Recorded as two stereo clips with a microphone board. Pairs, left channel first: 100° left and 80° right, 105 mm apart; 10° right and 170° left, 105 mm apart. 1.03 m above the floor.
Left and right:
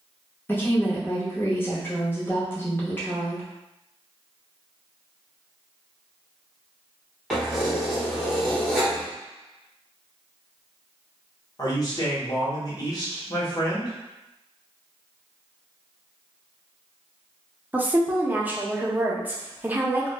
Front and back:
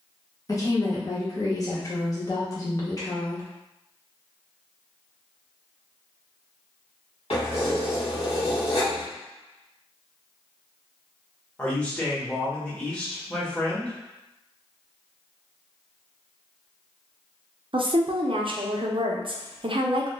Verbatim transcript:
I came at it by degrees after I was adopted into the tribe. Are you staying long in the East, my friend? How simple and natural were her words, and how like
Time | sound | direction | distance
0.5 | a woman speaking | 35° left | 0.9 m
7.3 | keys jangling | 10° left | 1.3 m
11.6 | a man speaking | 65° left | 1.1 m
17.7 | a woman speaking | 150° right | 0.5 m